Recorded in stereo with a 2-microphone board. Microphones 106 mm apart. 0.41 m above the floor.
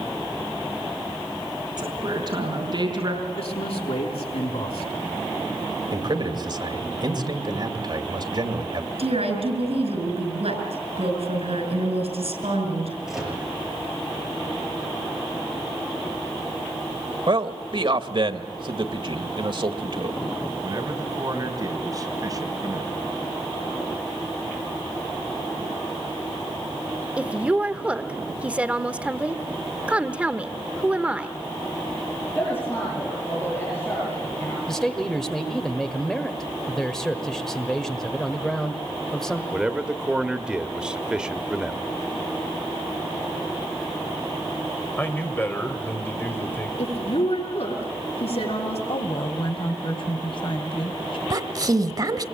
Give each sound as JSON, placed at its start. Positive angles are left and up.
{"t": 1.8, "sound": "a woman speaking", "side_deg": -45, "distance_m": 5.0}
{"t": 3.3, "sound": "a man speaking", "side_deg": 75, "distance_m": 5.5}
{"t": 5.9, "sound": "a man speaking", "side_deg": -50, "distance_m": 2.0}
{"t": 9.0, "sound": "a woman speaking", "side_deg": -75, "distance_m": 5.5}
{"t": 13.1, "sound": "a microwave", "side_deg": -5, "distance_m": 7.0}
{"t": 17.3, "sound": "a man speaking", "side_deg": -55, "distance_m": 1.3}
{"t": 20.6, "sound": "a man speaking", "side_deg": -35, "distance_m": 3.0}
{"t": 27.2, "sound": "a woman speaking", "side_deg": -15, "distance_m": 0.9}
{"t": 32.4, "sound": "a woman speaking", "side_deg": 20, "distance_m": 9.0}
{"t": 34.7, "sound": "a man speaking", "side_deg": 5, "distance_m": 1.4}
{"t": 39.5, "sound": "a man speaking", "side_deg": -10, "distance_m": 1.1}
{"t": 45.0, "sound": "a man speaking", "side_deg": 20, "distance_m": 2.5}
{"t": 46.8, "sound": "a woman speaking", "side_deg": 75, "distance_m": 6.0}
{"t": 48.9, "sound": "a woman speaking", "side_deg": 60, "distance_m": 2.5}
{"t": 51.3, "sound": "a woman speaking", "side_deg": -40, "distance_m": 1.5}